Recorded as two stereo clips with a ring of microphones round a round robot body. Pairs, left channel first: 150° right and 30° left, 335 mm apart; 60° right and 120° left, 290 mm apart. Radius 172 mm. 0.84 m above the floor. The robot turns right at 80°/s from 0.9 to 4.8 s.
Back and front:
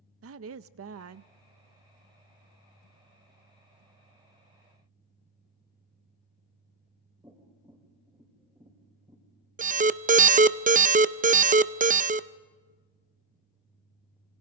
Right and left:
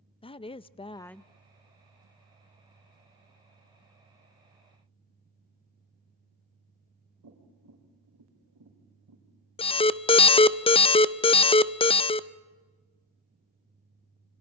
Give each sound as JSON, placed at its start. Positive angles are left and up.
{"t": 0.2, "sound": "a woman speaking", "azimuth_deg": 5, "distance_m": 0.6}
{"t": 7.2, "sound": "tapping", "azimuth_deg": 110, "distance_m": 4.5}
{"t": 9.6, "sound": "an alarm", "azimuth_deg": -10, "distance_m": 0.5}